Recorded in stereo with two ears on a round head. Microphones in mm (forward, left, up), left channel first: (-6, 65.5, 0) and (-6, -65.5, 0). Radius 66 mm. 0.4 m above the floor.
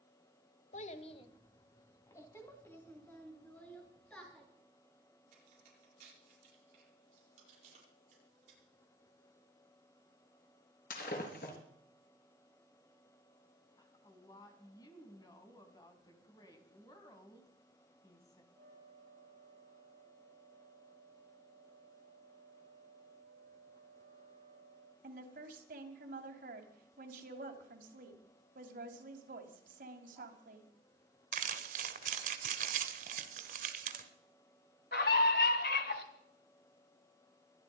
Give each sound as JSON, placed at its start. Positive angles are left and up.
{"t": 0.7, "sound": "a child speaking", "side_deg": 50, "distance_m": 1.5}
{"t": 5.3, "sound": "a crack", "side_deg": -55, "distance_m": 9.5}
{"t": 10.9, "sound": "breaking glass", "side_deg": 60, "distance_m": 3.0}
{"t": 13.8, "sound": "a woman speaking", "side_deg": 25, "distance_m": 3.0}
{"t": 18.5, "sound": "a flute", "side_deg": -35, "distance_m": 6.0}
{"t": 25.0, "sound": "a woman speaking", "side_deg": -60, "distance_m": 3.0}
{"t": 31.3, "sound": "crumpling", "side_deg": -60, "distance_m": 1.6}
{"t": 34.9, "sound": "a scream", "side_deg": 70, "distance_m": 3.0}